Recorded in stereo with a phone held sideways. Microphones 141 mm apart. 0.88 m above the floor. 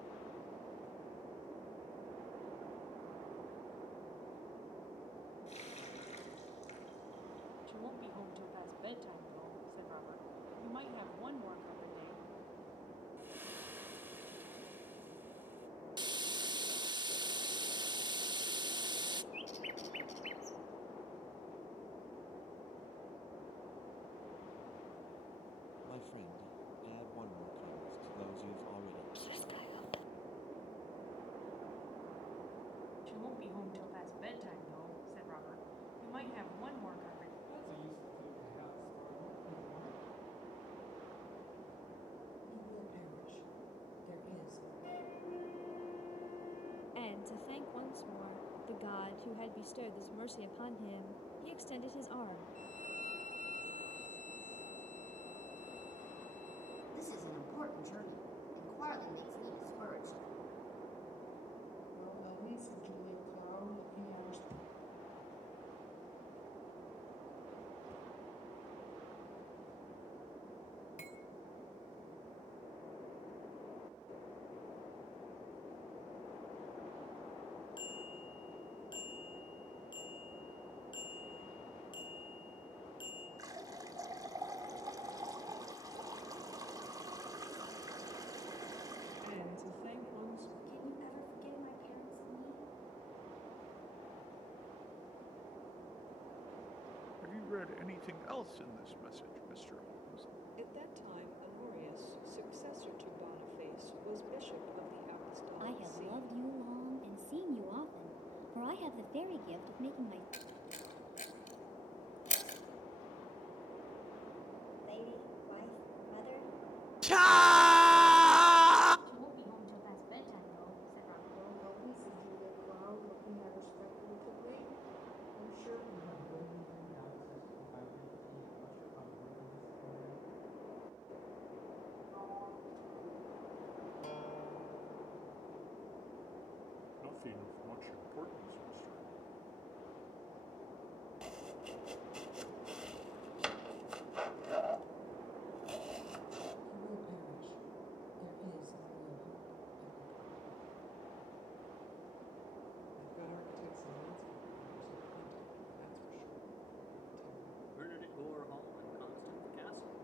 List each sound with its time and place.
5.5 s a running tap: 55° left (ahead or behind), 8.5 m
7.7 s a woman speaking: 40° right (ahead or behind), 2 m
13.2 s a splash: 15° right (ahead or behind), 2 m
16.0 s frying: 35° right (ahead or behind), 0.6 m
19.3 s a bird: 60° left (ahead or behind), 1.7 m
25.8 s a man speaking: 45° left (ahead or behind), 0.6 m
29.1 s whispering: 40° left (ahead or behind), 0.7 m
33.1 s a woman speaking: centre (ahead or behind), 7 m
37.5 s a man speaking: 45° left (ahead or behind), 9 m
42.5 s a woman speaking: 70° left (ahead or behind), 4.5 m
44.8 s a flute: 70° left (ahead or behind), 3 m
47.0 s a woman speaking: 45° left (ahead or behind), 0.9 m
52.5 s a violin: 70° left (ahead or behind), 2.5 m
56.9 s a woman speaking: 25° left (ahead or behind), 7 m
62.0 s a woman speaking: 60° left (ahead or behind), 6.5 m
64.5 s a thud: 15° right (ahead or behind), 1.2 m
71.0 s cutlery clinking: 60° left (ahead or behind), 2 m
77.8 s a bicycle bell: 35° left (ahead or behind), 8.5 m
83.4 s a running tap: 25° right (ahead or behind), 1.9 m
89.2 s a woman speaking: 50° right (ahead or behind), 9.5 m
90.7 s a woman speaking: 85° left, 7.5 m
97.2 s a man speaking: centre (ahead or behind), 0.6 m
100.6 s a woman speaking: 65° right (ahead or behind), 2.5 m
105.6 s a woman speaking: 60° right (ahead or behind), 1.9 m
110.3 s a camera shutter: 65° left (ahead or behind), 3.5 m
114.8 s a woman speaking: 50° left (ahead or behind), 5.5 m
117.0 s a scream: 5° right (ahead or behind), 0.6 m
119.1 s a woman speaking: 30° left (ahead or behind), 7 m
121.3 s a woman speaking: 20° right (ahead or behind), 3.5 m
125.9 s a woman speaking: 20° left (ahead or behind), 6 m
132.1 s a sliding door: 30° right (ahead or behind), 2.5 m
134.0 s a guitar: 65° left (ahead or behind), 2 m
137.0 s a man speaking: 20° right (ahead or behind), 1.9 m
141.2 s chopping: 5° right (ahead or behind), 1.5 m
146.7 s a woman speaking: 35° right (ahead or behind), 6 m
153.0 s a woman speaking: 70° left (ahead or behind), 2.5 m
157.7 s a man speaking: 15° left (ahead or behind), 3 m